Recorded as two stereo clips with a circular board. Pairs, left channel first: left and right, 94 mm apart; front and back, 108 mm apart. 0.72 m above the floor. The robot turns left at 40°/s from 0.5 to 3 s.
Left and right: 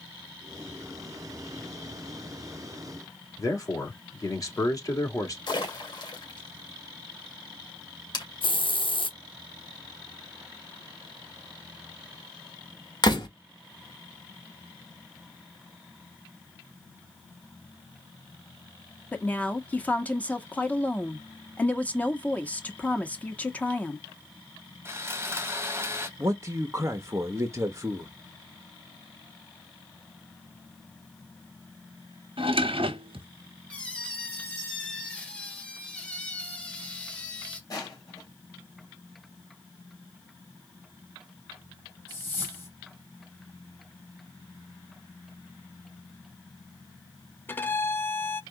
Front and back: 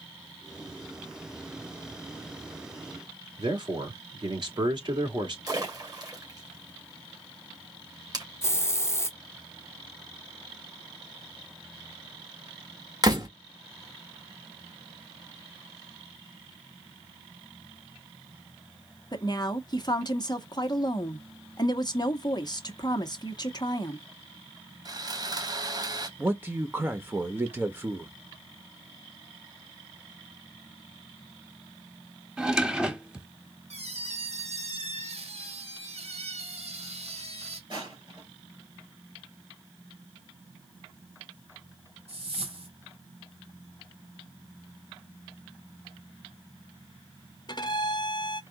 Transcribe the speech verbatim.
Therefore, giving spurs to their horse. But now he found himself quite alone, and there was no voice to promise future triumph. What do you cry for, little fool?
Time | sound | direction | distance
3.4 | a man speaking | 135° left | 2 m
5.5 | a splash | 125° left | 2.5 m
8.4 | a hiss | 65° left | 0.5 m
13.0 | a door slam | 130° left | 1.3 m
19.1 | a woman speaking | 20° left | 1.1 m
24.9 | sawing | 145° right | 1.1 m
26.2 | a man speaking | 120° right | 0.9 m
32.4 | a drawer | 95° right | 0.9 m
33.7 | a squeak | 165° left | 1.5 m
37.7 | crushing | 135° left | 3.5 m
42.1 | a whoosh | 155° left | 3 m
47.5 | a violin | 30° left | 0.6 m